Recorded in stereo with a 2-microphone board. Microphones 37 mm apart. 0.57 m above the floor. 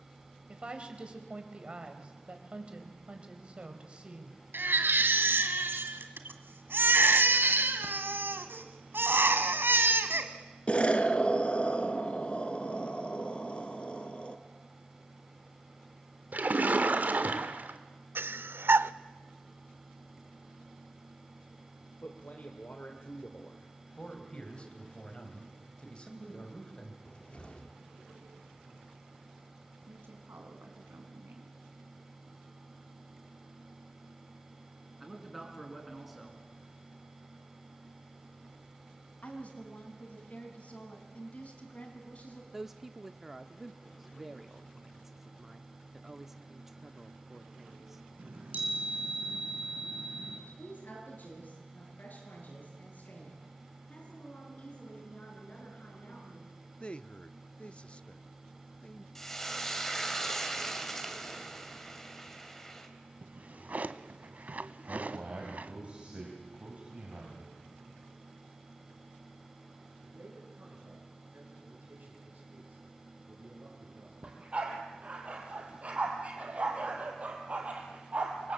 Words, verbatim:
If I should disappoint the eyes that hunted, hunted so to see. Put plenty of water and food aboard. For it appears, before known, to be simply a roof and... Makes Apollo like a drunken man. I looked about for a weapon also. I was the one who, with Eric Zola, induced to grant the wishes of... Those people with her are the Luthers, very old acquaintances of mine. They're always having trouble, poor things. Squeeze out the juice of fresh oranges and strain it. Pass them along easily beyond another high mountain. They heard. They suspect. They... Flag close safe, close behind. The date of contact and the location of escape will be a lucky draw.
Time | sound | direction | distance
0.5 | a woman speaking | 30° right (ahead or behind) | 3.5 m
4.5 | a baby crying | 65° right (ahead or behind) | 1.7 m
10.7 | an explosion | 35° left (ahead or behind) | 1.5 m
16.3 | a splash | 50° right (ahead or behind) | 1.6 m
18.1 | breathing | 75° right (ahead or behind) | 0.6 m
22.0 | a man speaking | 55° left (ahead or behind) | 2.5 m
24.0 | a man speaking | 30° left (ahead or behind) | 4 m
27.1 | a cupboard door | 30° left (ahead or behind) | 1.1 m
29.9 | a woman speaking | 80° right | 4.5 m
35.0 | a man speaking | 5° right (ahead or behind) | 5.5 m
39.2 | a woman speaking | 35° left (ahead or behind) | 4.5 m
42.5 | a man speaking | 10° right (ahead or behind) | 0.8 m
48.2 | a chime | 40° right (ahead or behind) | 5 m
50.5 | a woman speaking | 55° left (ahead or behind) | 9.5 m
53.9 | a woman speaking | 40° left (ahead or behind) | 8 m
56.8 | a man speaking | 30° left (ahead or behind) | 0.8 m
59.1 | frying | 10° left (ahead or behind) | 3 m
63.2 | a drawer | 45° right (ahead or behind) | 0.9 m
64.9 | a man speaking | 35° right (ahead or behind) | 5 m
70.0 | a man speaking | 55° right (ahead or behind) | 9.5 m
74.2 | a dog barking | 30° right (ahead or behind) | 4.5 m